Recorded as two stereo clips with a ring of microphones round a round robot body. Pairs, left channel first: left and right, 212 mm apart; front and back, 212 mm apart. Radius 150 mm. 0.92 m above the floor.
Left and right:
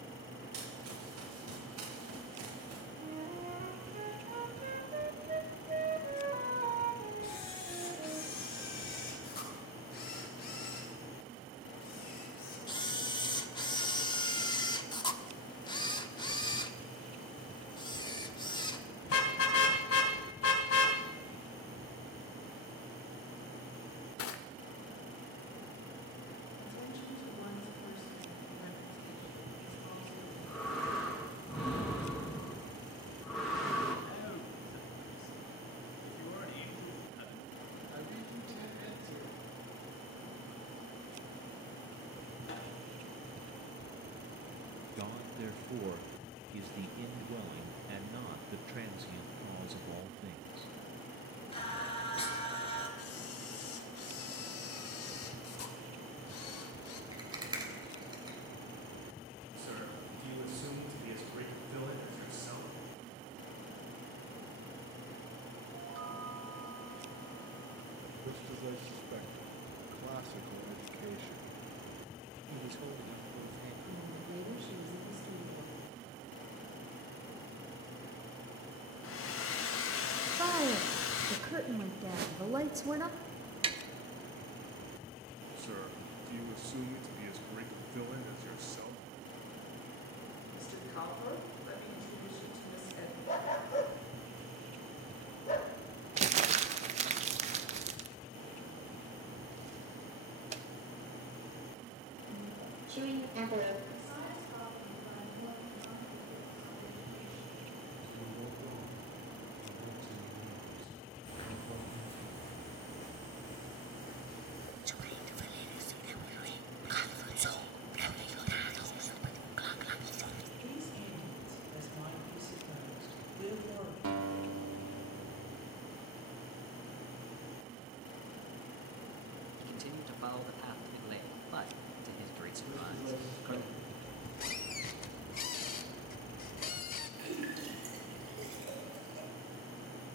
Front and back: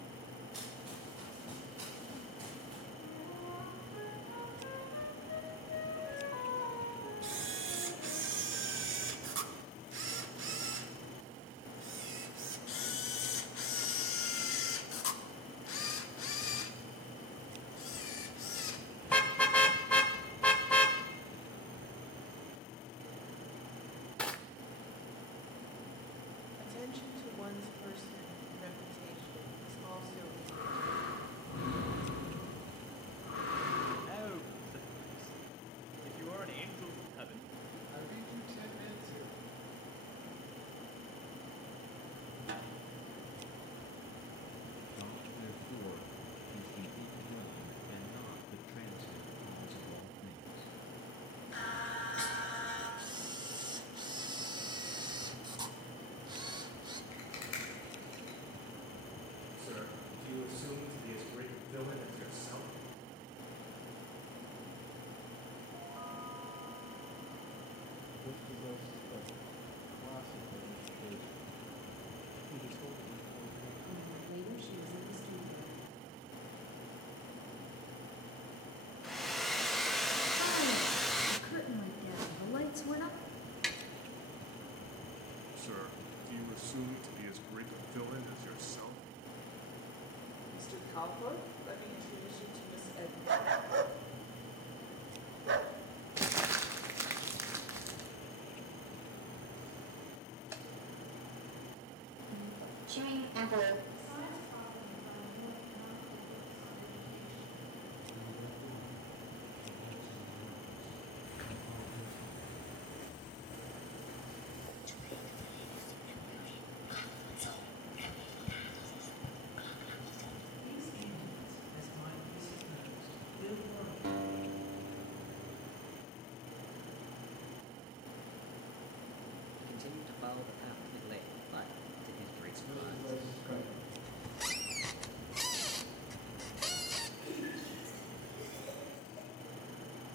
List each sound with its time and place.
0.5 s running footsteps: 90° right, 8.5 m; by 2.8 s 105° right, 7 m
3.0 s a flute: 40° right, 2 m
7.2 s a camera shutter: 150° left, 1.6 m
12.7 s a camera shutter: 20° left, 1.3 m
19.1 s a car horn: 85° left, 2.5 m
24.2 s crushing: 85° left, 1.5 m
26.6 s a woman speaking: 90° left, 5 m
30.2 s breathing: straight ahead, 9.5 m
34.0 s a man speaking: 85° left, 1.8 m
37.9 s a woman speaking: 125° right, 4 m
42.5 s a snare drum: 145° left, 2 m
45.0 s a man speaking: 50° right, 0.7 m
51.5 s singing: 25° left, 4 m
53.0 s a camera shutter: 110° left, 1.3 m
57.1 s a rattle: 20° right, 4 m
59.6 s a man speaking: 100° right, 4 m
65.7 s a chime: 105° right, 0.8 m
68.2 s a man speaking: 75° right, 0.9 m
72.5 s a man speaking: 75° right, 1.0 m
73.8 s a woman speaking: 145° right, 2.5 m
79.0 s a hair dryer: 90° left, 1.1 m
80.4 s a woman speaking: 15° right, 1.5 m
82.1 s a whoosh: 105° right, 1.1 m
83.6 s tapping: 85° right, 0.8 m
85.6 s a man speaking: 145° right, 0.9 m
90.5 s a woman speaking: 70° left, 2.5 m
93.3 s a dog barking: 155° left, 0.9 m
96.2 s crumpling: 110° right, 0.6 m
102.3 s chewing: 155° right, 0.7 m
103.9 s a woman speaking: 140° right, 5.5 m
108.0 s a man speaking: 50° right, 3 m
111.2 s footsteps: 20° left, 4.5 m; by 115.9 s 65° left, 3 m
114.9 s whispering: 60° right, 0.7 m
120.6 s a woman speaking: 25° right, 5 m
124.0 s a guitar: 125° right, 0.8 m
129.6 s a man speaking: 125° right, 0.8 m
132.7 s a man speaking: 95° right, 8 m
134.0 s a squeak: 90° left, 0.9 m
137.2 s a splash: 80° right, 4.5 m